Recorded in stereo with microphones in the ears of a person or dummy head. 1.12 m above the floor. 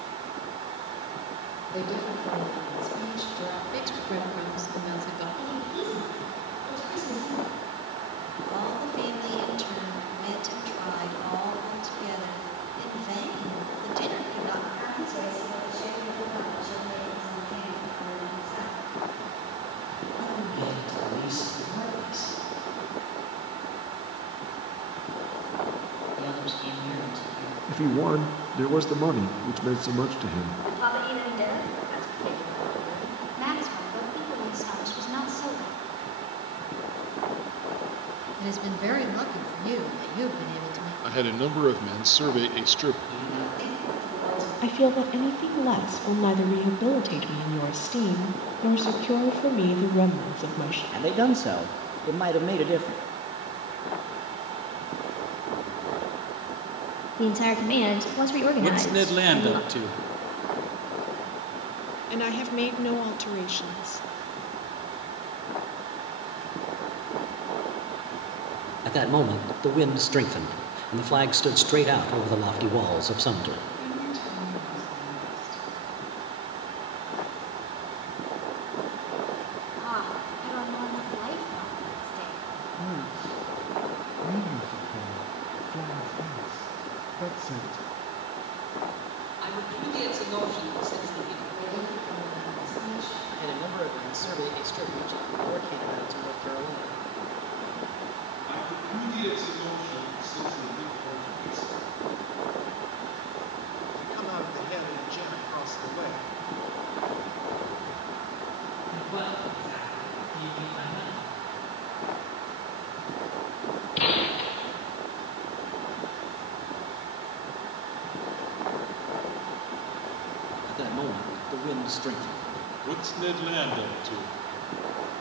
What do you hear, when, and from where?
1.7 s a woman speaking: 25° left (ahead or behind), 3.5 m
3.7 s a woman speaking: 60° right (ahead or behind), 3 m
5.4 s a woman speaking: 45° right (ahead or behind), 5.5 m
8.5 s a woman speaking: 55° right (ahead or behind), 2.5 m
14.7 s a woman speaking: 10° left (ahead or behind), 7 m
20.2 s a man speaking: 30° left (ahead or behind), 9 m
26.2 s a man speaking: 5° left (ahead or behind), 5 m
27.7 s a man speaking: 5° right (ahead or behind), 0.7 m
30.6 s a woman speaking: 50° left (ahead or behind), 3.5 m
33.4 s a woman speaking: 15° right (ahead or behind), 3.5 m
38.4 s a woman speaking: 60° right (ahead or behind), 1.7 m
41.0 s a man speaking: 40° right (ahead or behind), 0.5 m
43.1 s a man speaking: 45° right (ahead or behind), 3.5 m
44.6 s a woman speaking: 40° left (ahead or behind), 1.0 m
50.9 s a man speaking: 20° right (ahead or behind), 0.6 m
57.2 s a woman speaking: 40° left (ahead or behind), 0.6 m
58.6 s a man speaking: 50° right (ahead or behind), 0.7 m
62.1 s a woman speaking: 45° left (ahead or behind), 0.6 m
68.8 s a man speaking: 45° right (ahead or behind), 0.8 m
73.8 s a woman speaking: 5° left (ahead or behind), 5 m
79.8 s a woman speaking: 15° left (ahead or behind), 2.5 m
82.8 s a man speaking: 5° left (ahead or behind), 0.5 m
89.4 s a man speaking: 30° right (ahead or behind), 3.5 m
91.5 s a woman speaking: 20° right (ahead or behind), 5.5 m
93.3 s a man speaking: 15° right (ahead or behind), 1.7 m
98.5 s a man speaking: 45° right (ahead or behind), 8 m
104.0 s a man speaking: 85° left, 1.7 m
108.9 s a man speaking: 20° left (ahead or behind), 9 m
114.0 s a gunshot: 45° left (ahead or behind), 1.4 m
120.7 s a man speaking: 25° right (ahead or behind), 1.5 m
122.8 s a man speaking: 30° right (ahead or behind), 2.5 m